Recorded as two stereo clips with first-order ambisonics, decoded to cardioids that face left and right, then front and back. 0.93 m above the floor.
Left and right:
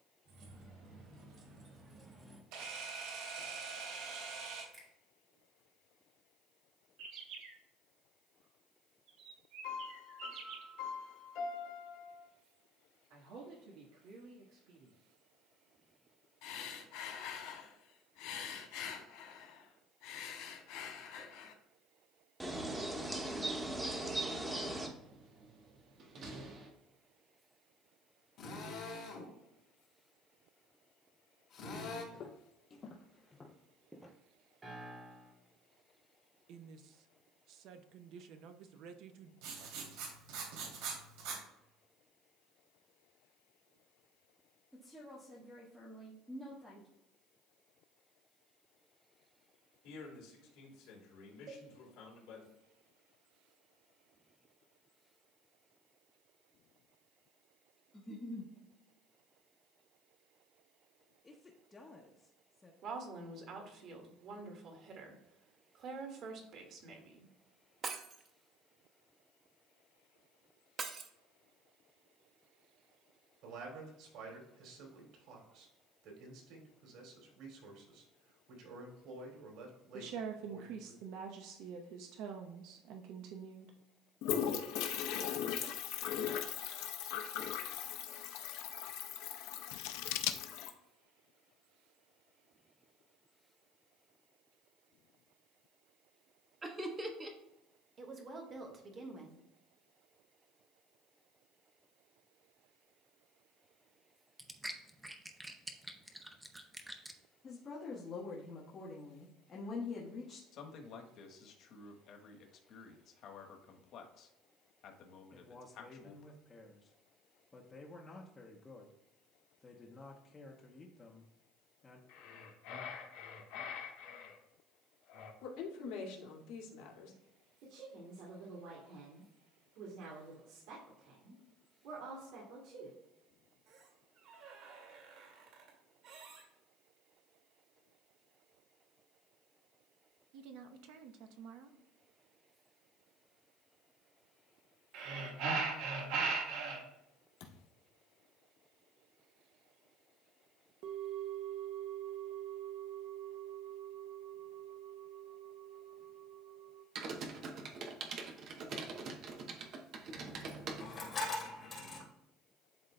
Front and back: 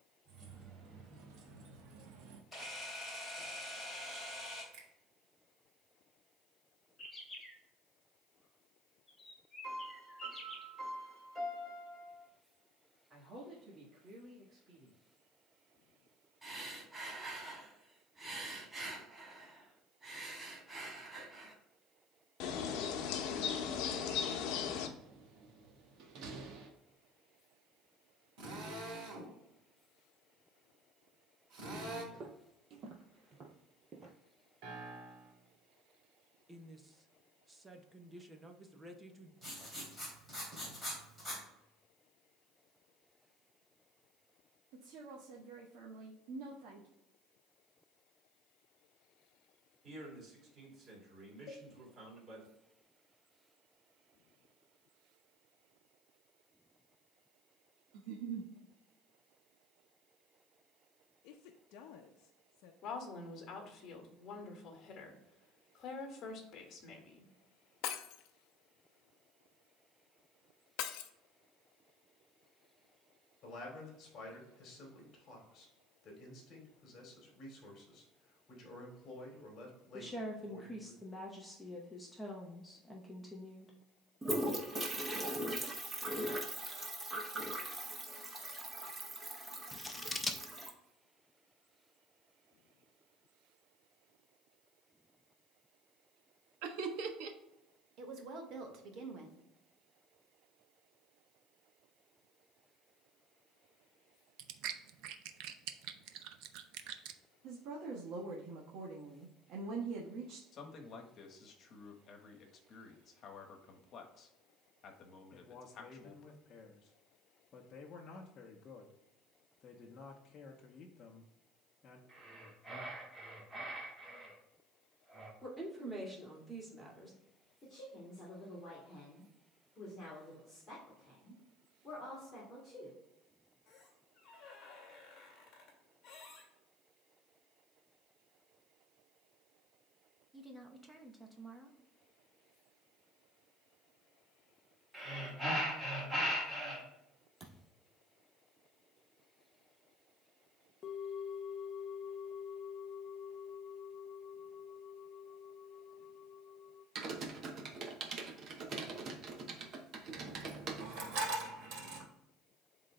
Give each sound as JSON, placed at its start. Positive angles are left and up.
{"t": 0.2, "sound": "keys jangling", "azimuth_deg": -125, "distance_m": 1.8}
{"t": 2.5, "sound": "a camera shutter", "azimuth_deg": -90, "distance_m": 3.0}
{"t": 4.7, "sound": "a finger snap", "azimuth_deg": -165, "distance_m": 1.7}
{"t": 7.0, "sound": "a bird", "azimuth_deg": -80, "distance_m": 1.3}
{"t": 9.6, "sound": "a piano", "azimuth_deg": 105, "distance_m": 2.5}
{"t": 13.1, "sound": "a man speaking", "azimuth_deg": -115, "distance_m": 1.4}
{"t": 16.4, "sound": "breathing", "azimuth_deg": 105, "distance_m": 3.5}
{"t": 22.4, "sound": "a bird", "azimuth_deg": -10, "distance_m": 0.8}
{"t": 25.0, "sound": "a door slam", "azimuth_deg": -145, "distance_m": 1.3}
{"t": 28.4, "sound": "a drill", "azimuth_deg": 150, "distance_m": 3.5}
{"t": 32.1, "sound": "footsteps", "azimuth_deg": 135, "distance_m": 1.5}
{"t": 34.6, "sound": "a piano", "azimuth_deg": -160, "distance_m": 2.5}
{"t": 36.5, "sound": "a woman speaking", "azimuth_deg": -105, "distance_m": 0.7}
{"t": 39.4, "sound": "writing", "azimuth_deg": -90, "distance_m": 2.5}
{"t": 44.7, "sound": "a woman speaking", "azimuth_deg": 180, "distance_m": 1.4}
{"t": 49.8, "sound": "a man speaking", "azimuth_deg": 120, "distance_m": 3.5}
{"t": 51.5, "sound": "a cowbell", "azimuth_deg": -30, "distance_m": 0.7}
{"t": 57.9, "sound": "a giggle", "azimuth_deg": 170, "distance_m": 1.5}
{"t": 61.2, "sound": "a woman speaking", "azimuth_deg": 15, "distance_m": 0.6}
{"t": 62.8, "sound": "a woman speaking", "azimuth_deg": -50, "distance_m": 1.6}
{"t": 67.8, "sound": "breaking glass", "azimuth_deg": -25, "distance_m": 0.7}
{"t": 73.4, "sound": "a man speaking", "azimuth_deg": -60, "distance_m": 3.0}
{"t": 79.9, "sound": "a woman speaking", "azimuth_deg": -80, "distance_m": 0.8}
{"t": 84.2, "sound": "a toilet flushing", "azimuth_deg": 105, "distance_m": 0.9}
{"t": 89.7, "sound": "scissors", "azimuth_deg": 85, "distance_m": 0.5}
{"t": 96.6, "sound": "laughter", "azimuth_deg": -165, "distance_m": 1.1}
{"t": 98.0, "sound": "a woman speaking", "azimuth_deg": -150, "distance_m": 1.3}
{"t": 104.4, "sound": "chewing", "azimuth_deg": -175, "distance_m": 0.6}
{"t": 107.4, "sound": "a woman speaking", "azimuth_deg": 145, "distance_m": 1.2}
{"t": 110.5, "sound": "a man speaking", "azimuth_deg": 50, "distance_m": 1.2}
{"t": 115.3, "sound": "a man speaking", "azimuth_deg": 30, "distance_m": 0.8}
{"t": 122.1, "sound": "breathing", "azimuth_deg": 100, "distance_m": 1.7}
{"t": 125.4, "sound": "a woman speaking", "azimuth_deg": 100, "distance_m": 2.0}
{"t": 127.6, "sound": "a woman speaking", "azimuth_deg": -70, "distance_m": 2.5}
{"t": 133.7, "sound": "a squeak", "azimuth_deg": -50, "distance_m": 1.9}
{"t": 140.3, "sound": "a woman speaking", "azimuth_deg": -95, "distance_m": 0.8}
{"t": 144.9, "sound": "breathing", "azimuth_deg": -100, "distance_m": 1.7}
{"t": 147.4, "sound": "a thud", "azimuth_deg": 105, "distance_m": 2.0}
{"t": 150.8, "sound": "a bell", "azimuth_deg": -65, "distance_m": 0.7}
{"t": 156.9, "sound": "typing on a keyboard", "azimuth_deg": -130, "distance_m": 0.9}
{"t": 160.1, "sound": "a dropped coin", "azimuth_deg": 165, "distance_m": 3.0}